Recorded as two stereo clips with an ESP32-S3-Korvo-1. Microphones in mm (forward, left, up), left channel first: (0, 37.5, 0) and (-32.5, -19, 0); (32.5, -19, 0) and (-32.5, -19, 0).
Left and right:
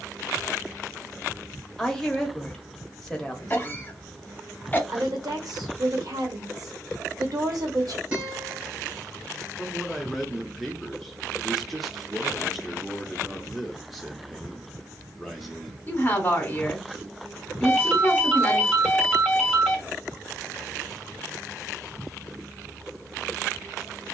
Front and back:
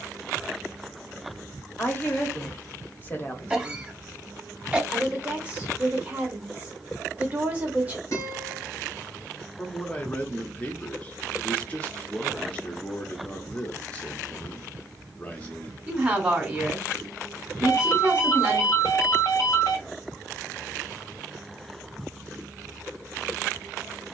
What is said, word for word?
I hear Edward, said Ellen. Under the decks were the cabins, the doors of which... From what I read in the papers, there's just one Mister Gore did not live, said Penny, rising. You have our ear. You keep us looking under...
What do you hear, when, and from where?
1.8 s a woman speaking: 20° right, 1.0 m
3.5 s a cough: 105° left, 1.3 m
4.9 s a woman speaking: 115° right, 1.8 m
8.1 s a guitar: 45° right, 2.5 m
9.6 s a man speaking: 30° right, 0.8 m
15.9 s a woman speaking: 110° left, 1.2 m
17.6 s a ringtone: 45° right, 2.0 m